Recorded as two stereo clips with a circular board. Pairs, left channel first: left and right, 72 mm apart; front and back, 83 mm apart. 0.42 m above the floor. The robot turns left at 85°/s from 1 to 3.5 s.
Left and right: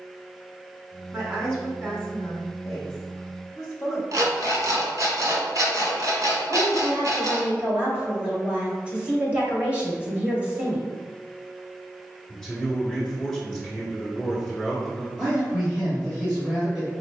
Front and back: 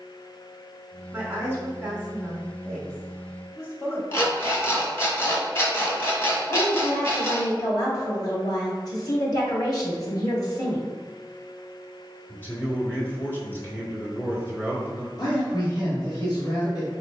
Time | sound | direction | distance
1.1 | a woman speaking | 145° right | 1.1 m
4.1 | an alarm clock | 50° right | 1.5 m
6.5 | a woman speaking | 25° right | 1.9 m
12.3 | a man speaking | 25° left | 1.4 m
15.2 | a man speaking | 15° right | 1.5 m